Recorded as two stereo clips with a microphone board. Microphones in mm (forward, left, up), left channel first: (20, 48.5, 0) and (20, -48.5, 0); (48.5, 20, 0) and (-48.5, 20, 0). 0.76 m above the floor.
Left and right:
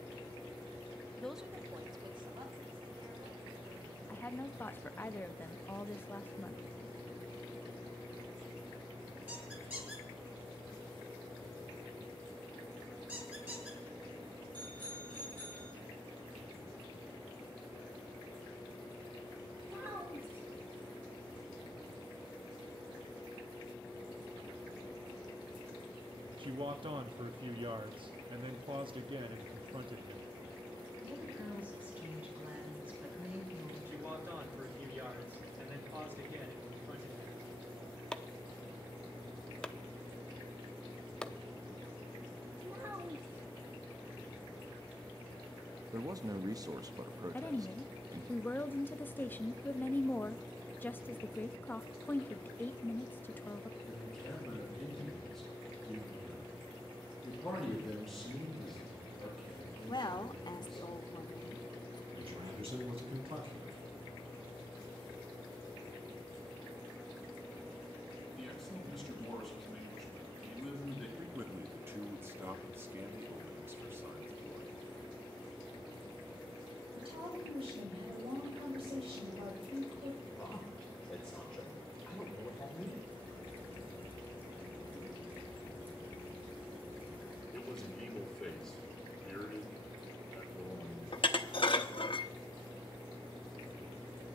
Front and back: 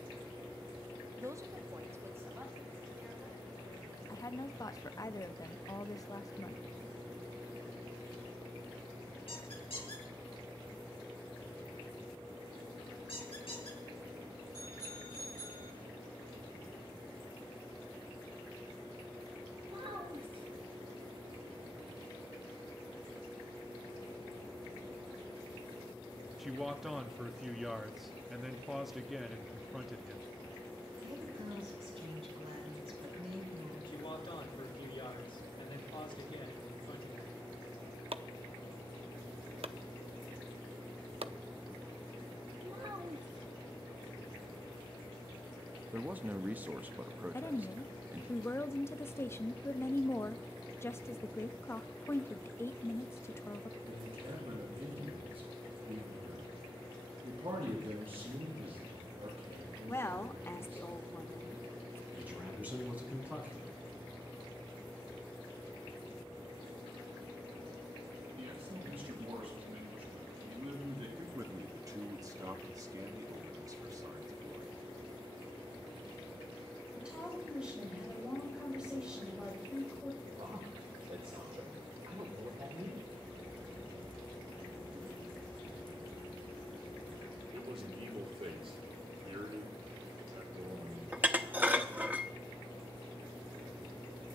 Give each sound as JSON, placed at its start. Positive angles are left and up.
{"t": 1.2, "sound": "a woman speaking", "azimuth_deg": 145, "distance_m": 0.7}
{"t": 4.1, "sound": "a woman speaking", "azimuth_deg": 30, "distance_m": 0.7}
{"t": 9.3, "sound": "a squeak", "azimuth_deg": -20, "distance_m": 5.0}
{"t": 14.5, "sound": "a bicycle bell", "azimuth_deg": -50, "distance_m": 4.5}
{"t": 19.6, "sound": "a child speaking", "azimuth_deg": -155, "distance_m": 3.0}
{"t": 26.4, "sound": "a man speaking", "azimuth_deg": -95, "distance_m": 0.8}
{"t": 31.0, "sound": "a woman speaking", "azimuth_deg": -165, "distance_m": 5.5}
{"t": 33.9, "sound": "a man speaking", "azimuth_deg": -25, "distance_m": 2.5}
{"t": 38.1, "sound": "chopping", "azimuth_deg": 170, "distance_m": 0.6}
{"t": 42.6, "sound": "a child speaking", "azimuth_deg": -150, "distance_m": 0.8}
{"t": 45.9, "sound": "a man speaking", "azimuth_deg": -115, "distance_m": 0.5}
{"t": 47.3, "sound": "a woman speaking", "azimuth_deg": 35, "distance_m": 0.7}
{"t": 53.9, "sound": "a man speaking", "azimuth_deg": 175, "distance_m": 9.0}
{"t": 59.9, "sound": "a woman speaking", "azimuth_deg": 60, "distance_m": 1.0}
{"t": 62.1, "sound": "a man speaking", "azimuth_deg": -110, "distance_m": 4.5}
{"t": 68.4, "sound": "a man speaking", "azimuth_deg": 175, "distance_m": 6.0}
{"t": 71.2, "sound": "a man speaking", "azimuth_deg": -145, "distance_m": 1.4}
{"t": 76.9, "sound": "a woman speaking", "azimuth_deg": -100, "distance_m": 4.0}
{"t": 80.2, "sound": "a man speaking", "azimuth_deg": 170, "distance_m": 3.0}
{"t": 83.0, "sound": "a crack", "azimuth_deg": -160, "distance_m": 2.0}
{"t": 87.5, "sound": "a man speaking", "azimuth_deg": 175, "distance_m": 2.5}
{"t": 91.1, "sound": "dishes clattering", "azimuth_deg": 110, "distance_m": 0.9}